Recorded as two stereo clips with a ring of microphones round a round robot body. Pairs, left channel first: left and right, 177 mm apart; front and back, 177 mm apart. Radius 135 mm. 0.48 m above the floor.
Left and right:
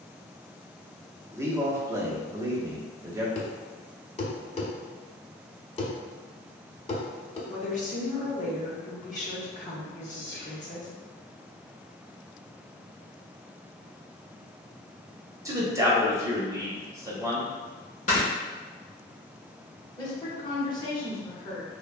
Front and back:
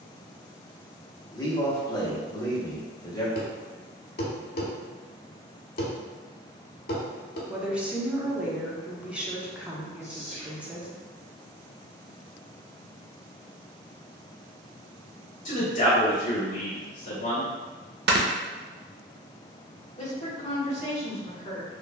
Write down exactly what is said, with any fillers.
Leave off playing. Believe me, the devil... Whether sooner or later, will be sure to come, answered the princess. To the devil with your leave, said one. Whispered conversations were heard.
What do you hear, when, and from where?
1.3 s a man speaking: 35° right, 0.8 m
3.4 s a thud: 35° left, 0.8 m
7.5 s a woman speaking: 100° left, 0.9 m
10.0 s whispering: 160° left, 1.3 m
15.4 s a man speaking: 20° right, 1.0 m
18.1 s snoring: 150° left, 0.6 m
20.0 s a woman speaking: 30° left, 1.1 m